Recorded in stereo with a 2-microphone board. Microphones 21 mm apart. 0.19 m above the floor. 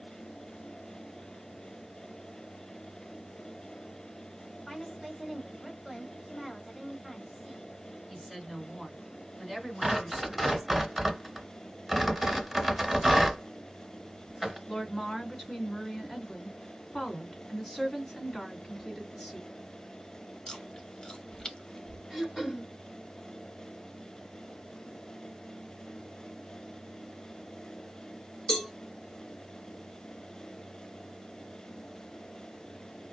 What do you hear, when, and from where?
4.4 s a woman speaking: 5° left (ahead or behind), 1.7 m
8.1 s a woman speaking: centre (ahead or behind), 1.9 m
9.8 s tearing paper: centre (ahead or behind), 1.9 m
14.7 s a woman speaking: 20° left (ahead or behind), 1.9 m
20.5 s chewing: 35° left (ahead or behind), 0.9 m
22.1 s throat clearing: centre (ahead or behind), 1.8 m
28.5 s a cowbell: 20° left (ahead or behind), 0.6 m